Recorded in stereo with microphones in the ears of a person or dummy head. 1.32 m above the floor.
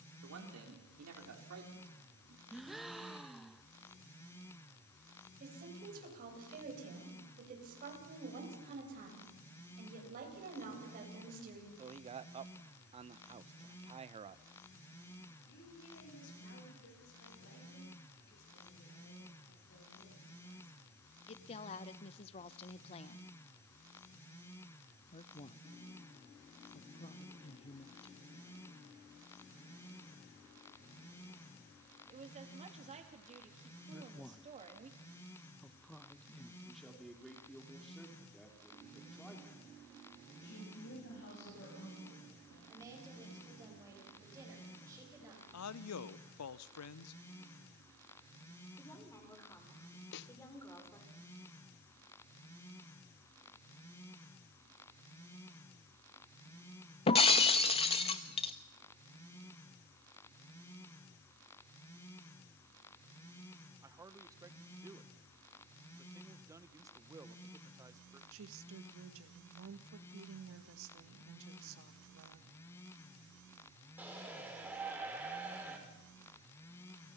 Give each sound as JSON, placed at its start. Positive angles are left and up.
{"t": 0.2, "sound": "a man speaking", "side_deg": -85, "distance_m": 4.0}
{"t": 2.5, "sound": "a gasp", "side_deg": 0, "distance_m": 0.8}
{"t": 5.4, "sound": "a woman speaking", "side_deg": -45, "distance_m": 7.5}
{"t": 11.8, "sound": "a man speaking", "side_deg": -35, "distance_m": 0.9}
{"t": 15.4, "sound": "a woman speaking", "side_deg": 65, "distance_m": 8.5}
{"t": 21.3, "sound": "a woman speaking", "side_deg": 35, "distance_m": 0.7}
{"t": 25.1, "sound": "a man speaking", "side_deg": 30, "distance_m": 0.7}
{"t": 32.1, "sound": "a woman speaking", "side_deg": -35, "distance_m": 2.5}
{"t": 33.9, "sound": "a man speaking", "side_deg": 5, "distance_m": 0.8}
{"t": 36.6, "sound": "a man speaking", "side_deg": 5, "distance_m": 3.0}
{"t": 40.4, "sound": "a woman speaking", "side_deg": 75, "distance_m": 9.5}
{"t": 42.7, "sound": "a woman speaking", "side_deg": -20, "distance_m": 6.5}
{"t": 45.5, "sound": "a man speaking", "side_deg": 85, "distance_m": 0.6}
{"t": 48.8, "sound": "a woman speaking", "side_deg": 15, "distance_m": 5.5}
{"t": 50.1, "sound": "a snare drum", "side_deg": 60, "distance_m": 0.7}
{"t": 57.1, "sound": "breaking glass", "side_deg": 30, "distance_m": 0.9}
{"t": 63.8, "sound": "a man speaking", "side_deg": -20, "distance_m": 1.1}
{"t": 68.3, "sound": "a woman speaking", "side_deg": -75, "distance_m": 1.9}
{"t": 74.0, "sound": "a shout", "side_deg": -10, "distance_m": 5.0}